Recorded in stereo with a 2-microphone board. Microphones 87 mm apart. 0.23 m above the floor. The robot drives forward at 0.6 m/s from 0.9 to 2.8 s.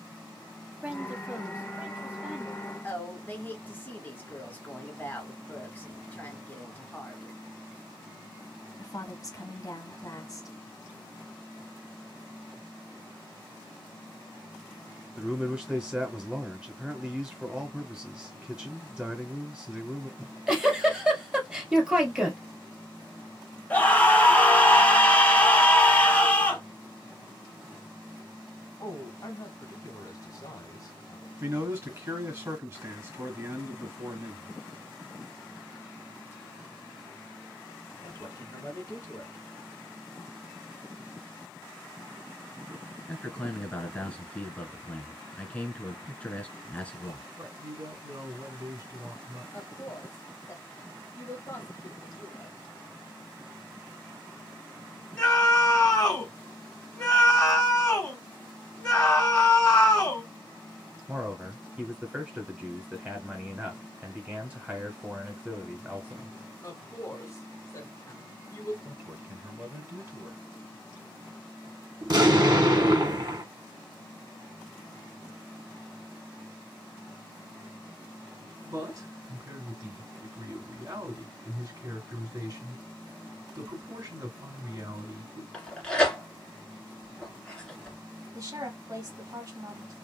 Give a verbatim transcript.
Friends of hers. French was fine with her. Oh, they hate to see these girls going about with books and trying to get into Harvard. Her father was coming down at last. The room in which they sat was large, apparently used for all purposes. Kitchen, dining room, sitting room. You're quite good. Oh, I'm not particular as to size. We noticed a curious circumstance toward the end of the forenoon. And what did her mother do to her? After climbing about a thousand feet above the plain, I came to a picturesque massive rock. But you don't know what it is to walk up. Of course. You will prosecute me too, right? No! No! No! Moreover, he was the first of the Jews that had money enough, and began to hire foreign auxiliaries also. Of course. Said, you will... What can her mother do to her? But, compared with the degree of reality in his characterization, the proportion of unreality... The sheriff placed the parchment on the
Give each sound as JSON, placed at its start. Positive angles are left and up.
{"t": 0.8, "sound": "a woman speaking", "side_deg": -15, "distance_m": 1.0}
{"t": 2.8, "sound": "a woman speaking", "side_deg": 20, "distance_m": 1.6}
{"t": 8.8, "sound": "a woman speaking", "side_deg": 40, "distance_m": 1.2}
{"t": 15.2, "sound": "a man speaking", "side_deg": -15, "distance_m": 1.1}
{"t": 20.2, "sound": "a giggle", "side_deg": -10, "distance_m": 1.6}
{"t": 23.7, "sound": "a scream", "side_deg": 15, "distance_m": 1.6}
{"t": 28.8, "sound": "a man speaking", "side_deg": 40, "distance_m": 1.7}
{"t": 31.4, "sound": "a man speaking", "side_deg": -35, "distance_m": 1.6}
{"t": 38.0, "sound": "a man speaking", "side_deg": 30, "distance_m": 1.6}
{"t": 43.1, "sound": "a man speaking", "side_deg": 15, "distance_m": 1.0}
{"t": 47.4, "sound": "a man speaking", "side_deg": -50, "distance_m": 2.5}
{"t": 49.5, "sound": "a woman speaking", "side_deg": 30, "distance_m": 1.3}
{"t": 55.2, "sound": "a scream", "side_deg": 15, "distance_m": 2.5}
{"t": 61.1, "sound": "a man speaking", "side_deg": -20, "distance_m": 1.0}
{"t": 66.6, "sound": "a woman speaking", "side_deg": 30, "distance_m": 2.0}
{"t": 68.8, "sound": "a man speaking", "side_deg": -30, "distance_m": 1.2}
{"t": 72.0, "sound": "an explosion", "side_deg": -55, "distance_m": 1.0}
{"t": 78.7, "sound": "a man speaking", "side_deg": -45, "distance_m": 2.5}
{"t": 85.5, "sound": "tearing paper", "side_deg": 10, "distance_m": 1.5}
{"t": 88.3, "sound": "a woman speaking", "side_deg": -45, "distance_m": 1.5}